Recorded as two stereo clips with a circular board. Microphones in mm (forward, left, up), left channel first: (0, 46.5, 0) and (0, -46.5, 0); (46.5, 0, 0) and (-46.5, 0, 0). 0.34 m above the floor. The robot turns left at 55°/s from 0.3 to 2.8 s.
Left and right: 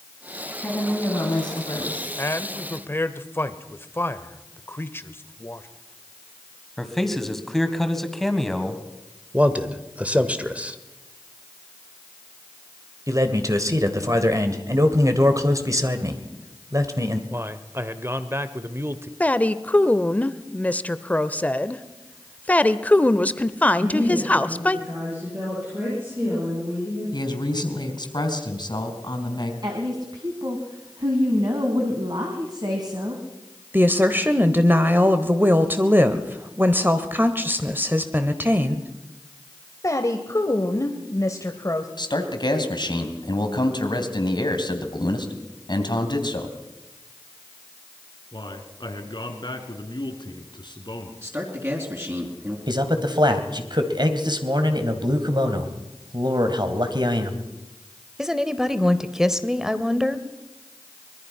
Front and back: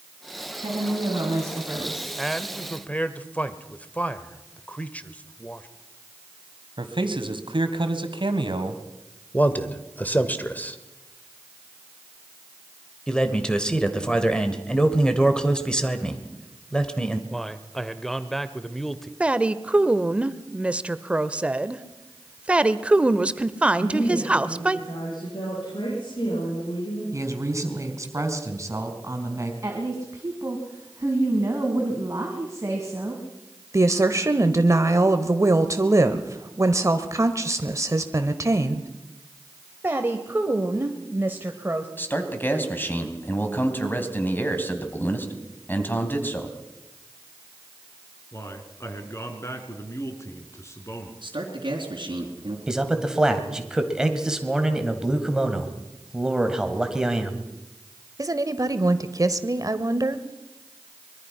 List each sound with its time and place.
0.6 s a woman speaking: 170° left, 3.5 m; by 2.1 s 90° left, 3.5 m
2.2 s a man speaking: 90° left, 1.2 m; by 5.7 s 60° left, 1.2 m
6.8 s a man speaking: 175° left, 2 m
9.3 s a man speaking: 40° right, 1.4 m
13.1 s a man speaking: 75° right, 1.8 m
17.3 s a man speaking: 85° right, 0.9 m
19.2 s a woman speaking: 130° left, 0.8 m
23.8 s a woman speaking: 20° right, 10 m
27.1 s a woman speaking: 125° left, 3 m
29.6 s a woman speaking: 130° right, 3 m
33.7 s a woman speaking: 150° right, 1.1 m
39.8 s a woman speaking: 125° left, 1.5 m
42.0 s a man speaking: 65° left, 3 m
48.3 s a man speaking: 55° left, 3.5 m
51.2 s a man speaking: 150° right, 3.5 m
52.7 s a man speaking: 100° right, 2.5 m
58.2 s a woman speaking: 170° right, 1.2 m